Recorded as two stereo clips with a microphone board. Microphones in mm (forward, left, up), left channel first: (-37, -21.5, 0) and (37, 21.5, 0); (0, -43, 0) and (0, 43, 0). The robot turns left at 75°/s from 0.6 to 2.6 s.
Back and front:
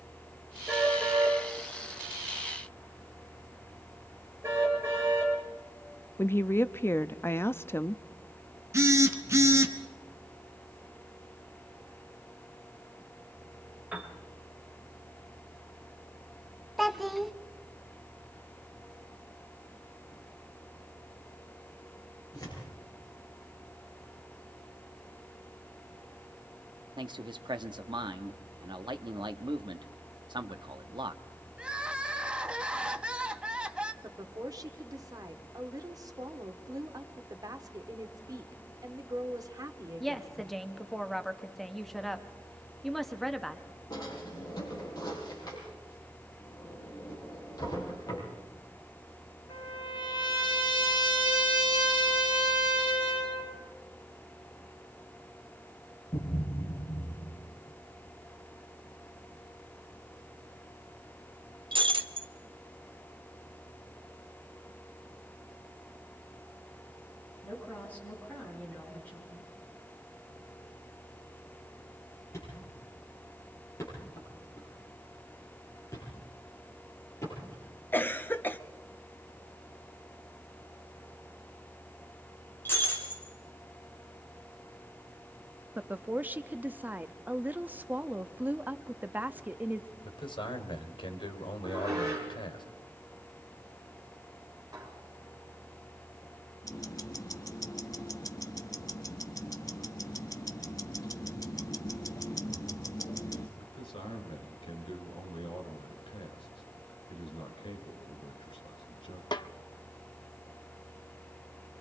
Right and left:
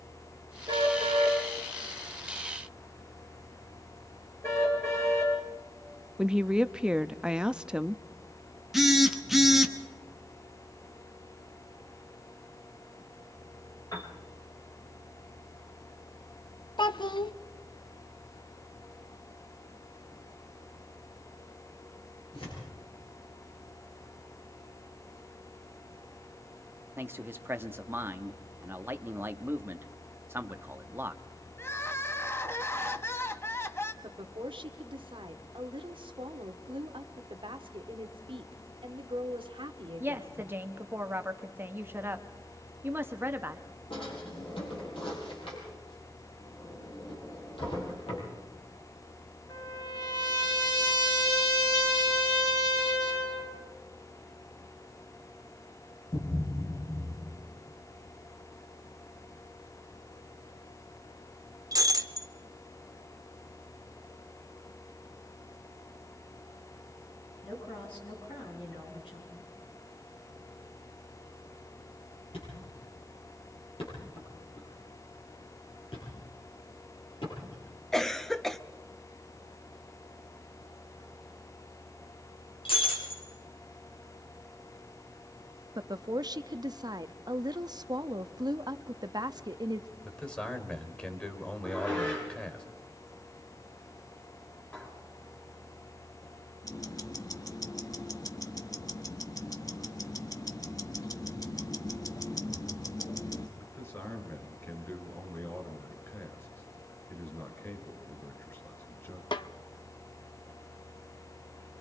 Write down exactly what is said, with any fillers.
When he reappeared, I asked him, Daddy. Thanks to his presence of mind and a lightning-like movement, some would call it luck. But before she could decide, a little swallow flew up with the basket in its beak, and the girl was happy again. Yes, said Jane, before Robert could say, you shut up. You must have read about it. No cross, no crime, you know, my children. But before she could decide, a little swallow flew up with the basket in its... But this Iron Man can do only ordinary tasks. Iron Man can do only automatic tasks. It is not capable of exercising judgment.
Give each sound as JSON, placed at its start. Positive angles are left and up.
{"t": 0.7, "sound": "a car horn", "azimuth_deg": 115, "distance_m": 6.0}
{"t": 6.2, "sound": "a woman speaking", "azimuth_deg": 165, "distance_m": 0.6}
{"t": 8.7, "sound": "a phone buzzing", "azimuth_deg": 5, "distance_m": 1.2}
{"t": 13.9, "sound": "a piano", "azimuth_deg": -45, "distance_m": 3.5}
{"t": 16.8, "sound": "a child speaking", "azimuth_deg": -60, "distance_m": 0.5}
{"t": 22.3, "sound": "tearing paper", "azimuth_deg": -100, "distance_m": 9.0}
{"t": 27.0, "sound": "a man speaking", "azimuth_deg": 30, "distance_m": 1.0}
{"t": 31.6, "sound": "crying", "azimuth_deg": -45, "distance_m": 0.9}
{"t": 34.0, "sound": "a woman speaking", "azimuth_deg": 75, "distance_m": 1.5}
{"t": 40.0, "sound": "a woman speaking", "azimuth_deg": 125, "distance_m": 1.2}
{"t": 43.9, "sound": "a drawer", "azimuth_deg": -105, "distance_m": 6.5}
{"t": 49.5, "sound": "a trumpet", "azimuth_deg": -130, "distance_m": 8.5}
{"t": 56.1, "sound": "a thud", "azimuth_deg": -115, "distance_m": 3.0}
{"t": 61.7, "sound": "breaking glass", "azimuth_deg": 45, "distance_m": 1.1}
{"t": 67.4, "sound": "a woman speaking", "azimuth_deg": -75, "distance_m": 6.5}
{"t": 72.3, "sound": "a thud", "azimuth_deg": -95, "distance_m": 9.0}
{"t": 77.9, "sound": "a cough", "azimuth_deg": -170, "distance_m": 0.9}
{"t": 82.7, "sound": "breaking glass", "azimuth_deg": -85, "distance_m": 4.5}
{"t": 85.8, "sound": "a woman speaking", "azimuth_deg": 95, "distance_m": 0.7}
{"t": 90.0, "sound": "a man speaking", "azimuth_deg": -165, "distance_m": 2.5}
{"t": 91.6, "sound": "dishes clattering", "azimuth_deg": -20, "distance_m": 5.5}
{"t": 96.6, "sound": "ticking", "azimuth_deg": -120, "distance_m": 1.0}
{"t": 103.6, "sound": "a man speaking", "azimuth_deg": -150, "distance_m": 4.0}
{"t": 109.3, "sound": "a snare drum", "azimuth_deg": -120, "distance_m": 0.7}